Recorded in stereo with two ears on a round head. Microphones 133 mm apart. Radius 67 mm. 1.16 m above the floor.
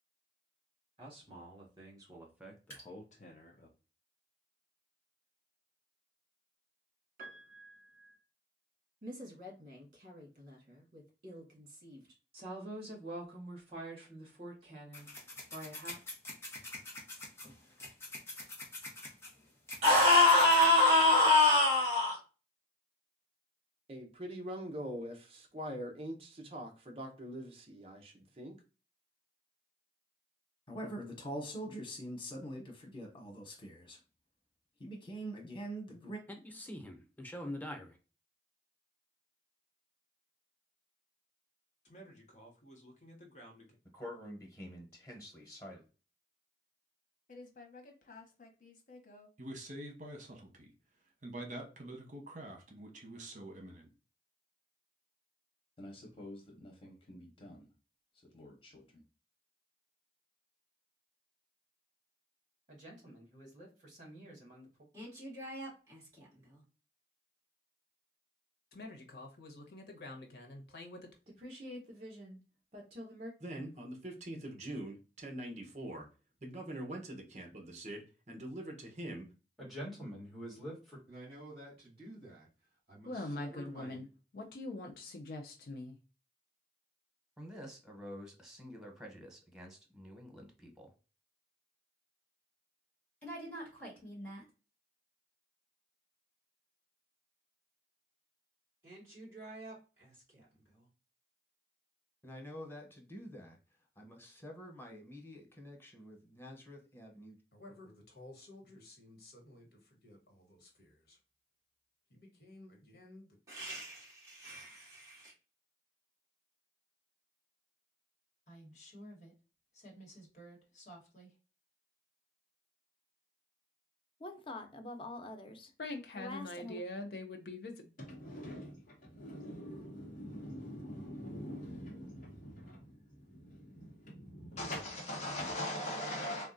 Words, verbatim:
How small things will affect the whole tenor of Missus Redmayne carried the letter with ill-conceived. Salvos of welcome were fired from the fort cannon by a half... A pretty rum go if Squire ain't to talk for Doctor Livesey, I should think. However, the tall soldier seemed suddenly to forget all those fears. He became again the grim... Can't you see him and show him the diary? Smenergikov, who was looking at the ground again. The courtroom became intensely silent. It is by rugged paths like these they go. He was saved by a subtlety, and by that political craft in which he was so eminent. Then I suppose that nothing can be done, said Lord Chiltern. A gentleman who has lived for some years among the poor... Can't you dry up? Asked Captain Bill. Smenergikov, who was looking at the ground again and playing with it. Depreciate the vision, but till the mer... Then, on the fifteenth of June, ten ninety-four, the governor went to the camp of the Cid and delivered to him a gentleman who has lived for... And I know that to do that, I must... Well, my good my... woman, what do you want to suggest to me? From this arose a singular prejudice against New England people. And I did not quite mean that. Can't you dry up? Asked Captain Bill. And I know that to do that, I must sever my immediate connection with Nazareth Avenue. However, the tall soldier seemed suddenly to forget all those fears. He became again the... I am sure of it, said Missus Bird softly. One thought above all others. Frank had an idea they would be visited.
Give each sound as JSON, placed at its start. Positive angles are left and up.
{"t": 1.0, "sound": "a man speaking", "side_deg": -40, "distance_m": 1.7}
{"t": 2.7, "sound": "dripping", "side_deg": 15, "distance_m": 1.6}
{"t": 7.2, "sound": "a piano", "side_deg": -60, "distance_m": 1.2}
{"t": 9.0, "sound": "a woman speaking", "side_deg": -55, "distance_m": 1.7}
{"t": 12.3, "sound": "a woman speaking", "side_deg": -35, "distance_m": 1.6}
{"t": 14.9, "sound": "scissors", "side_deg": 15, "distance_m": 0.8}
{"t": 19.8, "sound": "a scream", "side_deg": -45, "distance_m": 1.4}
{"t": 23.9, "sound": "a man speaking", "side_deg": -40, "distance_m": 0.7}
{"t": 30.7, "sound": "a man speaking", "side_deg": 35, "distance_m": 0.9}
{"t": 36.3, "sound": "a man speaking", "side_deg": 10, "distance_m": 0.7}
{"t": 41.9, "sound": "a man speaking", "side_deg": 50, "distance_m": 1.1}
{"t": 43.9, "sound": "a man speaking", "side_deg": 15, "distance_m": 0.7}
{"t": 47.3, "sound": "a woman speaking", "side_deg": 60, "distance_m": 0.9}
{"t": 49.4, "sound": "a man speaking", "side_deg": -55, "distance_m": 0.9}
{"t": 55.8, "sound": "a man speaking", "side_deg": 35, "distance_m": 0.8}
{"t": 62.7, "sound": "a man speaking", "side_deg": -50, "distance_m": 1.5}
{"t": 64.9, "sound": "a woman speaking", "side_deg": -20, "distance_m": 1.9}
{"t": 68.7, "sound": "a man speaking", "side_deg": 75, "distance_m": 0.9}
{"t": 71.3, "sound": "a woman speaking", "side_deg": -45, "distance_m": 0.8}
{"t": 73.4, "sound": "a man speaking", "side_deg": -45, "distance_m": 0.8}
{"t": 79.6, "sound": "a man speaking", "side_deg": 0, "distance_m": 1.6}
{"t": 81.1, "sound": "a man speaking", "side_deg": -40, "distance_m": 2.5}
{"t": 83.0, "sound": "a woman speaking", "side_deg": 65, "distance_m": 0.5}
{"t": 87.4, "sound": "a man speaking", "side_deg": -5, "distance_m": 0.8}
{"t": 93.2, "sound": "a woman speaking", "side_deg": 10, "distance_m": 1.5}
{"t": 98.8, "sound": "a woman speaking", "side_deg": -15, "distance_m": 2.5}
{"t": 102.2, "sound": "a man speaking", "side_deg": 15, "distance_m": 0.8}
{"t": 107.5, "sound": "a man speaking", "side_deg": 70, "distance_m": 1.2}
{"t": 113.5, "sound": "laughter", "side_deg": -20, "distance_m": 1.6}
{"t": 118.5, "sound": "a woman speaking", "side_deg": 45, "distance_m": 1.2}
{"t": 124.2, "sound": "a woman speaking", "side_deg": 35, "distance_m": 0.5}
{"t": 125.8, "sound": "a woman speaking", "side_deg": 70, "distance_m": 0.6}
{"t": 128.0, "sound": "a sliding door", "side_deg": 55, "distance_m": 1.0}
{"t": 134.6, "sound": "sawing", "side_deg": 45, "distance_m": 0.9}